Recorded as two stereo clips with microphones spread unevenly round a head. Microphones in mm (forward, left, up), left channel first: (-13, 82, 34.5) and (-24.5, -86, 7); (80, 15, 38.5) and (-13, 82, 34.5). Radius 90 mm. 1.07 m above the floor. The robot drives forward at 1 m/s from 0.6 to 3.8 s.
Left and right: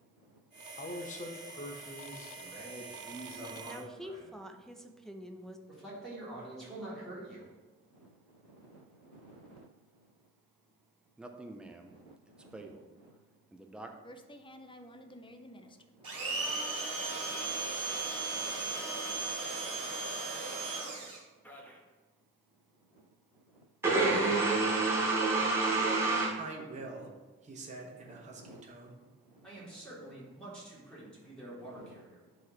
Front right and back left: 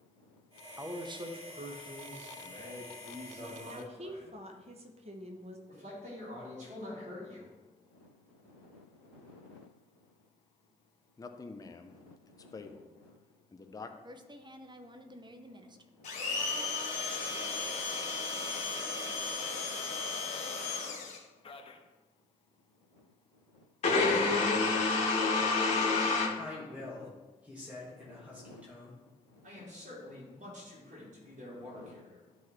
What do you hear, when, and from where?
0.8 s a man speaking: 85° left, 0.8 m; by 4.4 s 170° left, 3 m
3.7 s a woman speaking: 175° left, 0.5 m
5.7 s a man speaking: 175° left, 3 m
11.2 s a man speaking: 35° right, 0.6 m
14.0 s a woman speaking: 145° left, 0.6 m
16.0 s a blender: 30° right, 2.5 m
21.4 s a man speaking: 5° left, 1.0 m
23.8 s a blender: 15° right, 1.5 m
26.4 s a man speaking: 135° right, 1.6 m
29.4 s a man speaking: 170° left, 3 m